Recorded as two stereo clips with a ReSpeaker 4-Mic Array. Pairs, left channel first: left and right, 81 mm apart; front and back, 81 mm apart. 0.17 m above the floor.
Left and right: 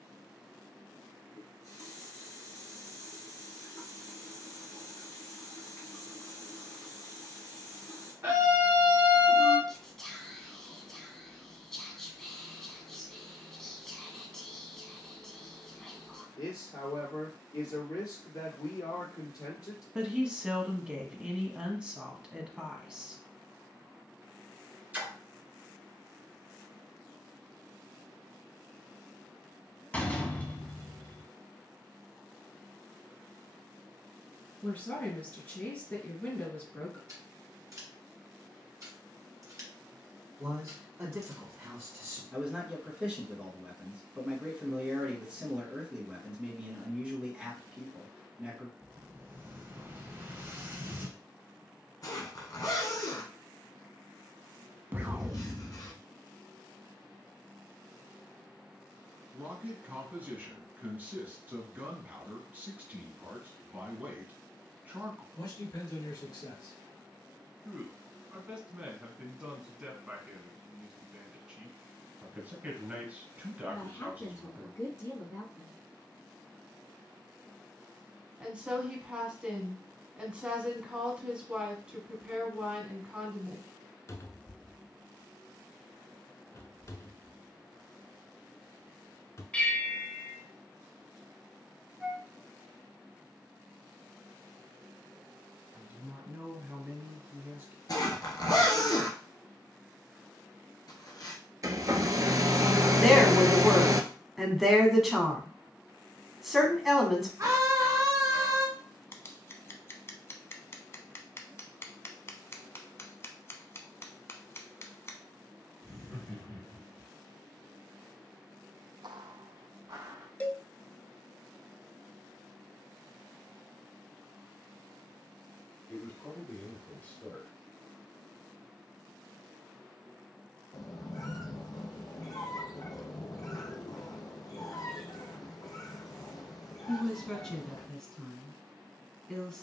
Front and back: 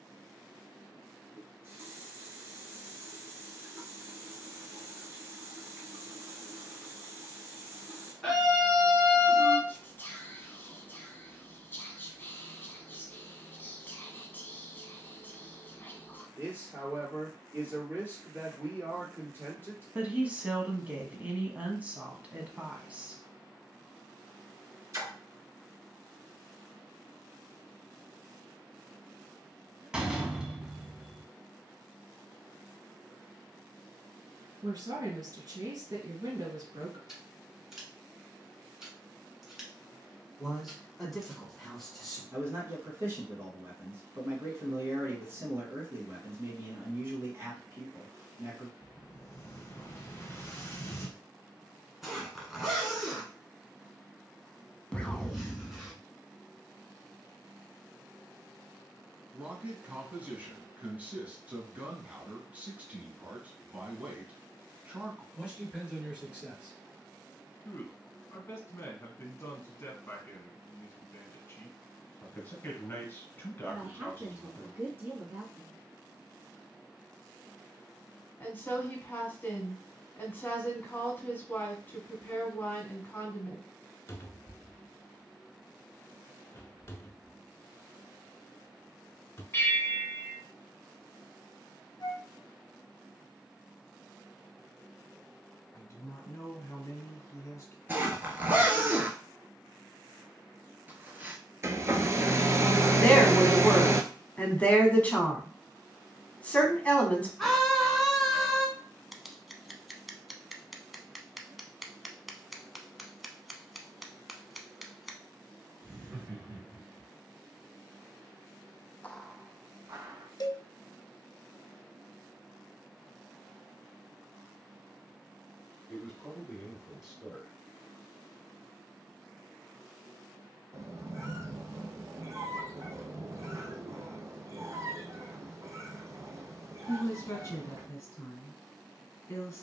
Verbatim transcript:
This, however, is a risk that we are content to take. But he seldom gave any unsought advice. We're sorry, Mister Chase, that your window was broken. Was a difficult house to survive. I was not yet proficient with all the weapons, but my great familiarity with similar earthly weapons made me an unusually apt pupil. And I Rocket composition consists of gunpowder, sixteen parts by weight, charcoal. Much depends on your success. True. Our best men have been done to death by him in his bandit chief. On consecutive nights, two doctors' houses were burned. A good deal about them. And so he passed in, and Sazin called to his wife to prepare wine and condiment. There were the words, and there the charm. Certain elements It was probably in from the start. He was wretched at this time, ill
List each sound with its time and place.
1.4 s a running tap: 125° left, 1.8 m
8.2 s a scream: 75° right, 1.9 m
9.7 s whispering: 10° left, 1.1 m
16.4 s a man speaking: 120° left, 2.5 m
19.9 s a woman speaking: 145° right, 1.0 m
24.9 s a splash: 150° right, 1.8 m
29.9 s a door slam: 120° left, 0.9 m
34.6 s a woman speaking: 155° left, 2 m
37.1 s scissors: 100° right, 1.6 m
40.4 s a man speaking: 90° right, 1.8 m
42.3 s a man speaking: 155° right, 1.8 m
48.8 s an explosion: 40° right, 1.6 m
52.0 s a zipper: 95° left, 1.5 m
54.9 s an explosion: 60° right, 0.5 m
59.3 s a man speaking: 130° right, 1.3 m
65.3 s a man speaking: 105° left, 3 m
67.7 s a man speaking: 30° right, 1.8 m
72.2 s a man speaking: 40° right, 1.5 m
73.7 s a woman speaking: 125° left, 2 m
78.4 s a woman speaking: 30° right, 1.4 m
84.1 s a cupboard door: 50° left, 0.6 m
89.5 s a bell: 25° left, 1.3 m
92.0 s a flute: 20° right, 1.0 m
95.7 s a man speaking: 40° right, 1.4 m
97.9 s a zipper: 115° left, 1.1 m
101.6 s a hair dryer: 130° right, 0.5 m
103.0 s a woman speaking: 10° right, 1.1 m
107.4 s a scream: 85° right, 1.5 m
109.1 s scissors: 90° left, 0.6 m
115.8 s laughter: 105° left, 2 m
119.0 s footsteps: 70° right, 0.5 m; by 120.3 s 135° right, 1.5 m
120.4 s a cowbell: 20° left, 0.5 m
125.9 s a man speaking: 100° left, 1.7 m
130.7 s a squeak: 130° left, 0.8 m
136.9 s a woman speaking: 10° left, 1.4 m